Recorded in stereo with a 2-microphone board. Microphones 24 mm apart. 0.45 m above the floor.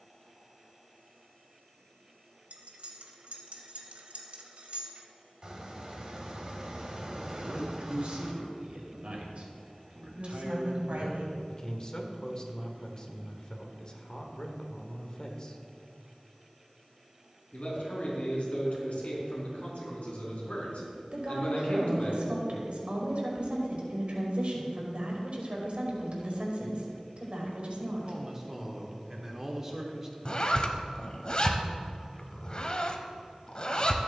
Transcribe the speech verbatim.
How did you see Louis at night? You were The sun tired, looked or brightly. He came so close to my person that I felt his hot breath upon my face. He left hurriedly as though to escape from the consequences of his words. The And God when I came to inherent in myself, sculpture is always represented in a transition from that which is representable to the senses to that which is not. Moments followed, and then all the circumstances.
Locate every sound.
2.5 s cutlery clinking: 70° right (ahead or behind), 1.4 m
5.4 s a squeak: 30° right (ahead or behind), 1.7 m
7.3 s a man speaking: 55° right (ahead or behind), 2.5 m
10.2 s a woman speaking: 70° right (ahead or behind), 2.5 m
11.5 s a man speaking: 35° left (ahead or behind), 1.5 m
17.5 s a man speaking: 65° left (ahead or behind), 4 m
21.1 s a woman speaking: 55° right (ahead or behind), 2.5 m
28.0 s a man speaking: 15° right (ahead or behind), 1.4 m
30.2 s a zipper: 40° left (ahead or behind), 0.9 m